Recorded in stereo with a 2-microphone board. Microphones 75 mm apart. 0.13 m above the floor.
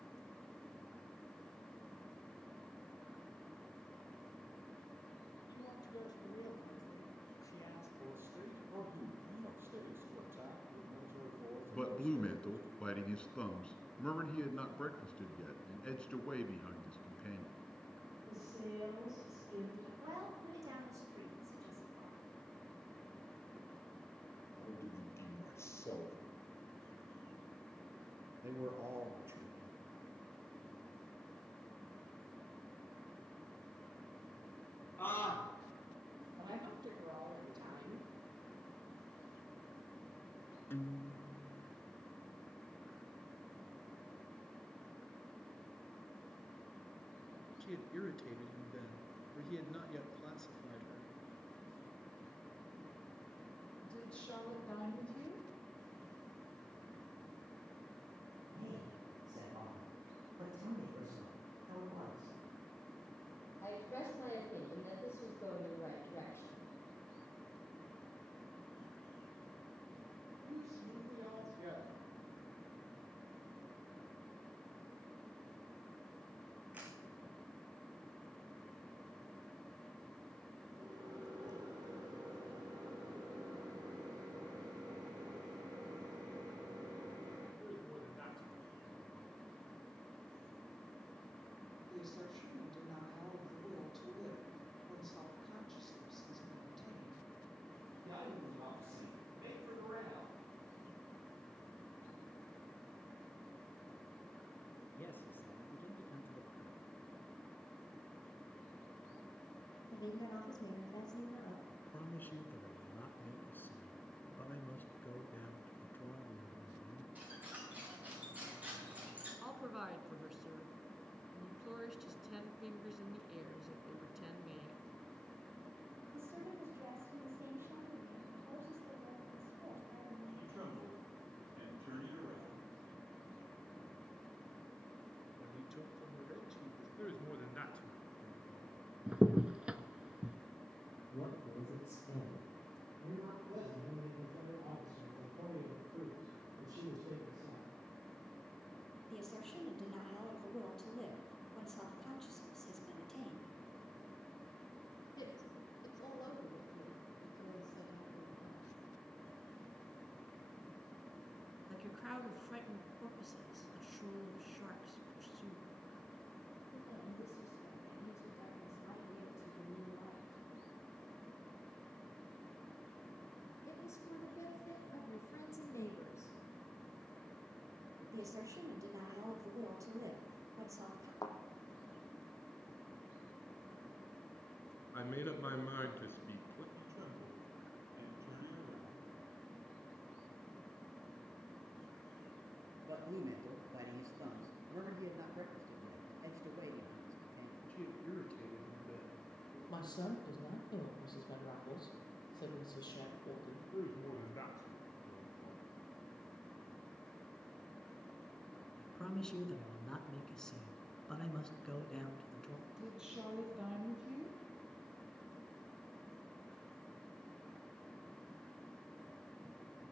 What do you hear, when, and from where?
5.5 s a man speaking: 60° left (ahead or behind), 4 m; by 7.9 s 40° left (ahead or behind), 2.5 m
8.0 s a man speaking: 30° right (ahead or behind), 3.5 m
11.7 s a man speaking: 15° left (ahead or behind), 1.1 m
18.3 s a woman speaking: 15° right (ahead or behind), 8 m
20.0 s a woman speaking: 45° right (ahead or behind), 7.5 m
24.6 s a man speaking: 35° left (ahead or behind), 3 m
28.4 s a man speaking: 35° right (ahead or behind), 3 m
35.0 s a scream: 30° left (ahead or behind), 3.5 m
36.4 s a woman speaking: 70° right (ahead or behind), 4 m
40.7 s a guitar: 30° left (ahead or behind), 0.5 m
47.6 s a man speaking: 5° left (ahead or behind), 1.6 m
53.8 s a woman speaking: 15° left (ahead or behind), 5.5 m
58.5 s a man speaking: 60° right (ahead or behind), 6.5 m
63.6 s a woman speaking: 25° left (ahead or behind), 3.5 m
70.4 s a woman speaking: 45° right (ahead or behind), 8 m
76.7 s a camera shutter: 20° right (ahead or behind), 3 m
80.7 s a microwave: 65° right (ahead or behind), 6.5 m
87.6 s a man speaking: 5° left (ahead or behind), 5.5 m
91.9 s a woman speaking: 5° left (ahead or behind), 5.5 m
98.0 s a man speaking: 35° right (ahead or behind), 6.5 m
105.0 s a man speaking: 30° left (ahead or behind), 1.8 m
109.9 s a woman speaking: 65° left (ahead or behind), 3.5 m
111.7 s a man speaking: 25° left (ahead or behind), 1.2 m
117.2 s a squeak: 20° right (ahead or behind), 5.5 m
119.4 s a woman speaking: 5° right (ahead or behind), 1.2 m
126.1 s a woman speaking: 35° right (ahead or behind), 4.5 m
130.3 s a man speaking: 30° right (ahead or behind), 8.5 m
135.4 s a man speaking: 5° right (ahead or behind), 2.5 m
137.0 s a man speaking: 15° left (ahead or behind), 1.6 m
139.1 s a crack: 15° right (ahead or behind), 0.6 m
141.1 s a man speaking: 35° left (ahead or behind), 3 m
143.0 s a man speaking: 60° right (ahead or behind), 7.5 m
149.1 s a woman speaking: 5° left (ahead or behind), 3.5 m
155.2 s a woman speaking: 65° left (ahead or behind), 3.5 m
161.7 s a woman speaking: centre (ahead or behind), 1.7 m
166.7 s a woman speaking: 40° left (ahead or behind), 5 m
173.7 s a woman speaking: 40° left (ahead or behind), 1.7 m
178.1 s a woman speaking: 45° right (ahead or behind), 3.5 m
181.2 s a thud: 50° left (ahead or behind), 1.8 m
184.9 s a man speaking: 30° left (ahead or behind), 1.6 m
186.8 s a man speaking: 40° right (ahead or behind), 3.5 m
192.8 s a man speaking: 50° right (ahead or behind), 2 m
197.7 s a man speaking: 15° left (ahead or behind), 2.5 m
199.7 s a woman speaking: 70° left (ahead or behind), 4 m
203.7 s a man speaking: 50° left (ahead or behind), 1.7 m
208.8 s a man speaking: 10° left (ahead or behind), 1.5 m
212.7 s a woman speaking: 10° right (ahead or behind), 3 m